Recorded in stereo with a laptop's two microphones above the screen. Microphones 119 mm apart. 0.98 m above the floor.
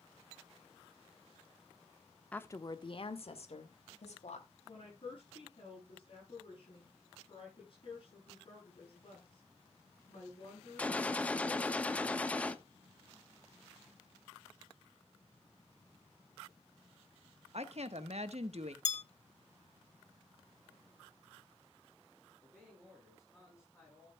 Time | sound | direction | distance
2.3 | a woman speaking | 10° left (ahead or behind) | 0.8 m
4.7 | a woman speaking | 50° left (ahead or behind) | 9 m
10.8 | a gunshot | 10° left (ahead or behind) | 1.0 m
17.5 | a woman speaking | 60° right (ahead or behind) | 1.1 m
18.9 | a bell | 85° left | 0.8 m
22.4 | a man speaking | 20° left (ahead or behind) | 8.5 m